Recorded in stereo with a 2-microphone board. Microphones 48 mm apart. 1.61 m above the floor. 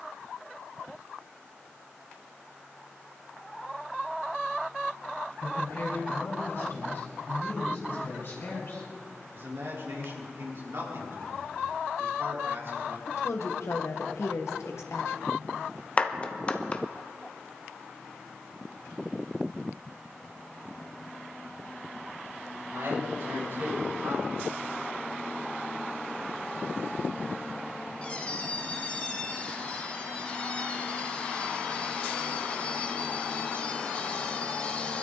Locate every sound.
5.4 s a woman speaking: 55° left (ahead or behind), 5.5 m
9.3 s a man speaking: 60° right (ahead or behind), 4.5 m
13.1 s a woman speaking: 80° left, 1.7 m
16.0 s a clap: 25° left (ahead or behind), 1.1 m
22.7 s a man speaking: 60° right (ahead or behind), 7 m
28.0 s a squeak: 25° left (ahead or behind), 1.4 m